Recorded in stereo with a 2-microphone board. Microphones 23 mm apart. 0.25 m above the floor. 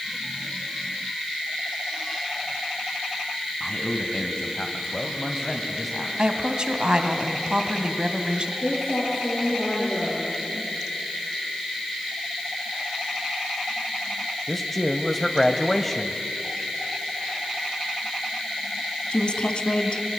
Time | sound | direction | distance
3.6 | a man speaking | 35° left (ahead or behind) | 2.5 m
6.2 | a woman speaking | 40° right (ahead or behind) | 1.8 m
8.6 | a woman speaking | 60° left (ahead or behind) | 8.5 m
14.5 | a man speaking | 10° left (ahead or behind) | 1.0 m
19.1 | a woman speaking | 50° left (ahead or behind) | 2 m